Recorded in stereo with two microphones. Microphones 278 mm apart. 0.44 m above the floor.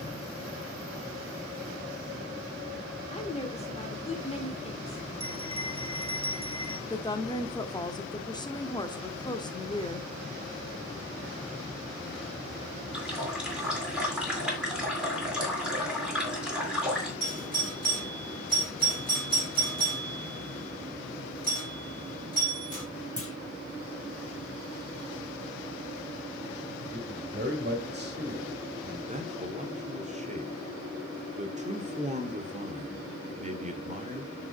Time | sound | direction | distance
3.1 | a woman speaking | 25° left (ahead or behind) | 1.2 m
5.2 | a bell | 20° right (ahead or behind) | 0.6 m
6.9 | a woman speaking | 15° left (ahead or behind) | 0.7 m
12.9 | a running tap | 5° right (ahead or behind) | 2.5 m
17.2 | a doorbell | 15° left (ahead or behind) | 4 m
23.2 | a clunk | 50° left (ahead or behind) | 1.3 m
26.9 | a man speaking | 40° right (ahead or behind) | 1.7 m
29.1 | a man speaking | 25° right (ahead or behind) | 1.0 m